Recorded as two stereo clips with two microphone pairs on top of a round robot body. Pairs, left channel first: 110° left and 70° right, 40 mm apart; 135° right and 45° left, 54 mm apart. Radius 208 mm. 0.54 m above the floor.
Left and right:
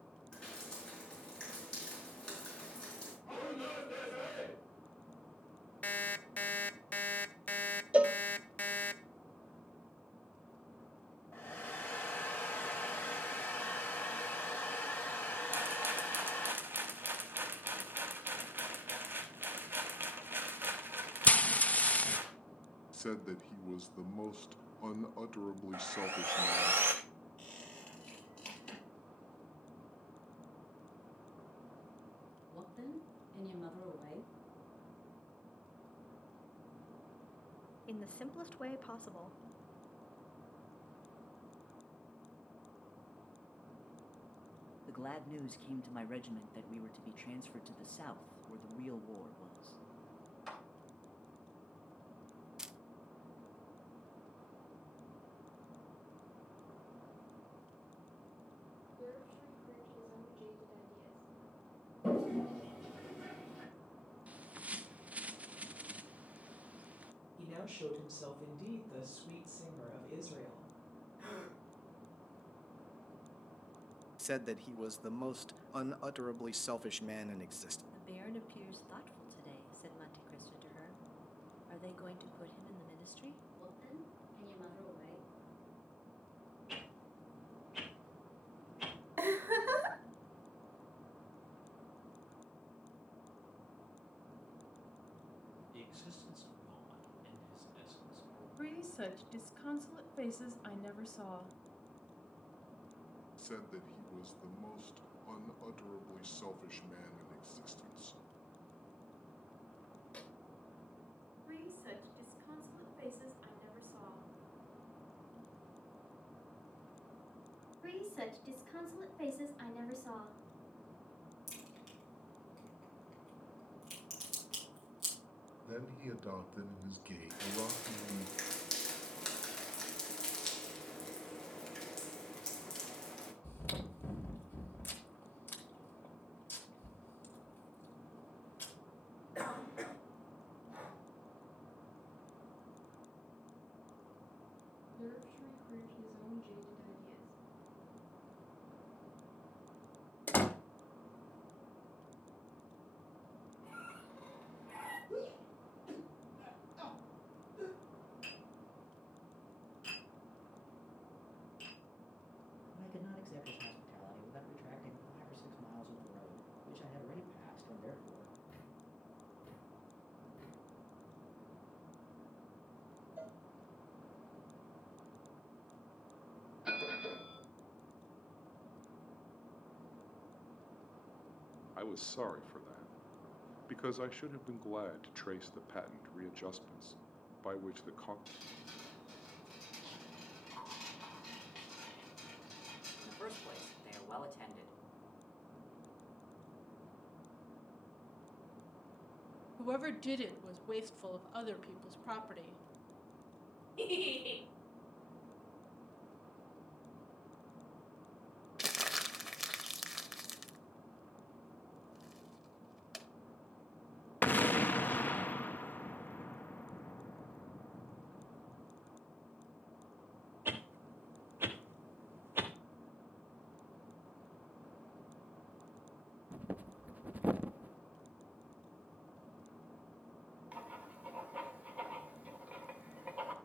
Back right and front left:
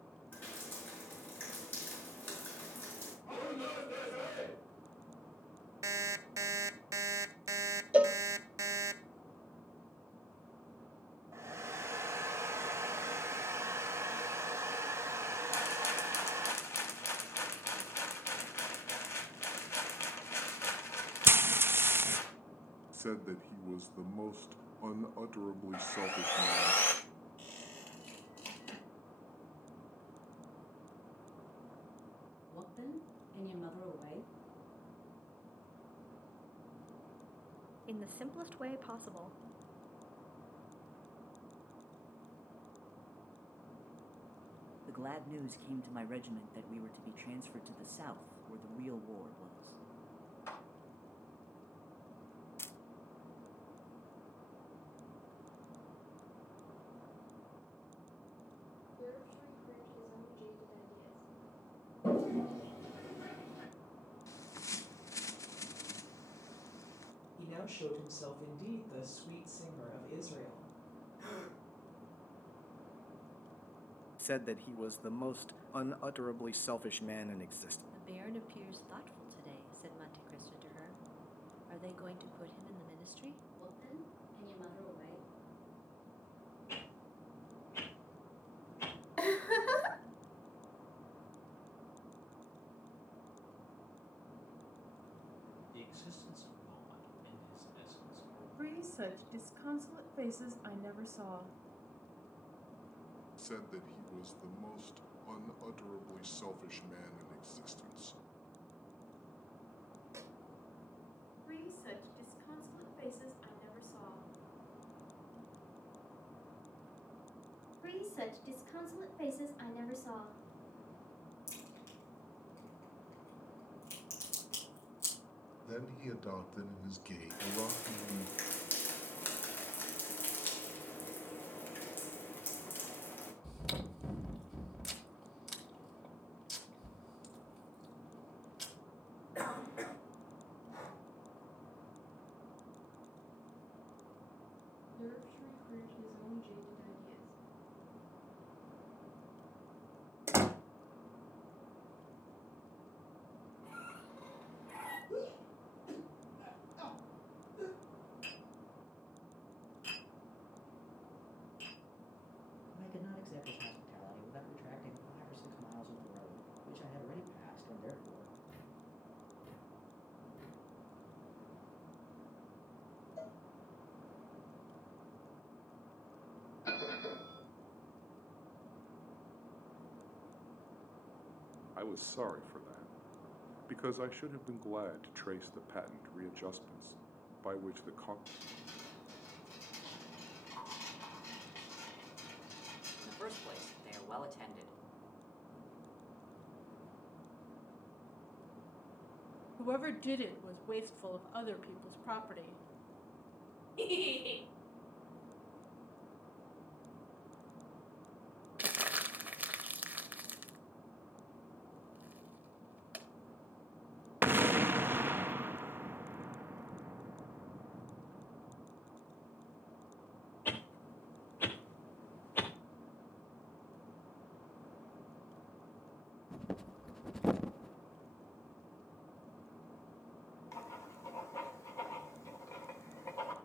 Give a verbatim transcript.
Said that he was the most unutterably selfish man. What then? And your mother away? In the simplest way possible. The glad news came to my regiment that we were to be transferred to the south, where the real war was. He now showed himself indeed the sweet singer of Israel. Said that he was the most unutterably selfish man in existence. The Baron appears thoughtful today, said Monte Cristo to her. Are they going to put him in the ministry? Well then, and your mother away? The existence of God and his essence. Three such disconsolate faces I never saw. Said that he was the most unutterably selfish man in existence. Three such disconsolate faces I never saw. Three such disconsolate faces I never saw. Then he adopted in his gait a rocky nerves to recruit his own jaded ideas. I could not accept his hospitality without retracting five or six miles of the road, which I had already passed, and therefore I was sorry for that, because I should have been glad to trace the patent readjustments by which the con- In the first place, they are well attended. Whoever did it was wasteful of other people's property.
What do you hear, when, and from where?
0.3 s dripping: straight behind, 4.5 m
3.2 s a shout: 170° right, 7 m
5.8 s an alarm clock: 60° left, 0.5 m
7.9 s a cowbell: 15° right, 0.5 m
11.3 s a hair dryer: 80° left, 0.5 m
15.5 s a rattle: 95° right, 1.1 m
21.3 s frying: 70° left, 0.6 m
22.9 s a man speaking: 45° left, 0.8 m
25.7 s sawing: 80° right, 0.6 m
27.4 s a squeak: 175° left, 4.5 m
32.5 s a woman speaking: 160° right, 5.5 m
37.9 s a woman speaking: 80° left, 0.8 m
44.9 s a man speaking: 65° left, 0.7 m
50.5 s a clap: 160° right, 3 m
52.6 s a camera shutter: 135° right, 0.7 m
59.0 s a woman speaking: 150° right, 3 m
62.0 s a toilet flushing: 160° right, 5 m
64.3 s a bird: 120° right, 0.7 m
67.4 s a woman speaking: 155° right, 3.5 m
71.2 s a gasp: 130° right, 4.5 m
74.2 s a man speaking: 140° right, 0.7 m
77.9 s a woman speaking: 95° left, 1.4 m
83.5 s a woman speaking: 175° left, 7 m
86.7 s a whoosh: 155° right, 3.5 m
89.2 s a giggle: 70° right, 1.8 m
95.7 s a man speaking: 150° right, 4 m
98.6 s a woman speaking: 45° left, 1.3 m
103.4 s a man speaking: 160° left, 1.5 m
110.1 s a microwave: 60° left, 1.2 m
111.5 s a woman speaking: 85° right, 3.5 m
117.8 s a woman speaking: 170° right, 6 m
121.5 s a crack: 165° right, 5.5 m
125.7 s a man speaking: 80° right, 1.8 m
127.3 s dripping: 175° right, 2.5 m
133.4 s chewing: 140° left, 1.6 m
139.3 s a cough: 175° left, 3.5 m
140.7 s breathing: 125° right, 3 m
145.0 s a woman speaking: 165° right, 7 m
150.3 s a door slam: 80° left, 1.6 m
153.6 s a squeak: 170° left, 4.5 m
155.1 s a shout: 160° right, 4.5 m
158.2 s tapping: 175° left, 7 m
162.7 s a man speaking: 165° left, 6.5 m
168.5 s a thud: 165° left, 3 m
173.2 s a cowbell: 110° right, 0.5 m
176.7 s a bell: 145° right, 2.5 m
181.8 s a man speaking: 55° left, 0.9 m
188.2 s dripping: 170° right, 5.5 m
193.0 s a man speaking: 155° left, 2.5 m
199.6 s a woman speaking: 165° right, 1.6 m
203.8 s a giggle: 175° right, 5 m
208.6 s crumpling: 5° left, 1.1 m
214.2 s an explosion: 85° left, 0.7 m
220.4 s a whoosh: 80° right, 0.8 m
226.3 s breathing: 55° right, 0.6 m
230.5 s writing: 120° right, 1.7 m